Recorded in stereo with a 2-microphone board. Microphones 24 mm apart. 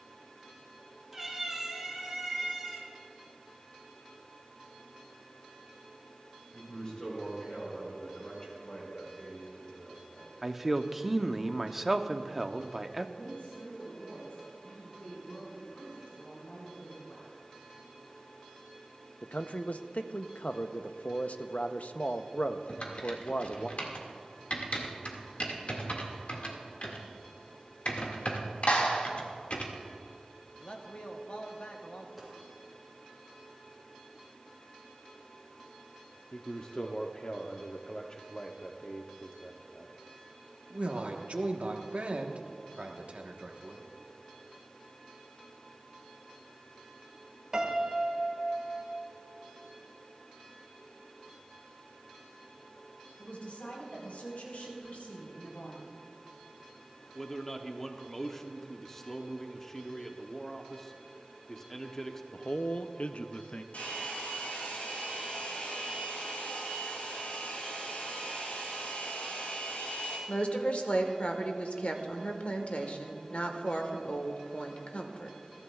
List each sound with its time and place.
1.1 s a cat meowing: 10° right (ahead or behind), 4.5 m; by 2.9 s 5° left (ahead or behind), 6 m
6.5 s a man speaking: 35° left (ahead or behind), 4 m
10.4 s a man speaking: 10° right (ahead or behind), 0.7 m
13.2 s a woman speaking: 60° left (ahead or behind), 4.5 m
19.2 s a man speaking: 70° left (ahead or behind), 0.7 m
22.7 s typing on a keyboard: 60° left (ahead or behind), 2 m
28.7 s a clap: 70° left (ahead or behind), 2 m
30.6 s a man speaking: 55° left (ahead or behind), 1.5 m
32.2 s a dropped coin: 5° right (ahead or behind), 5.5 m
36.3 s a man speaking: 40° left (ahead or behind), 0.7 m
40.7 s a man speaking: 65° right (ahead or behind), 1.2 m
47.5 s a piano: 30° right (ahead or behind), 1.7 m
53.2 s a woman speaking: 80° left, 4.5 m
57.1 s a man speaking: 15° left (ahead or behind), 0.9 m
62.3 s a man speaking: 55° left (ahead or behind), 0.5 m
63.7 s a hair dryer: 70° left (ahead or behind), 5.5 m
70.3 s a woman speaking: 65° left (ahead or behind), 1.4 m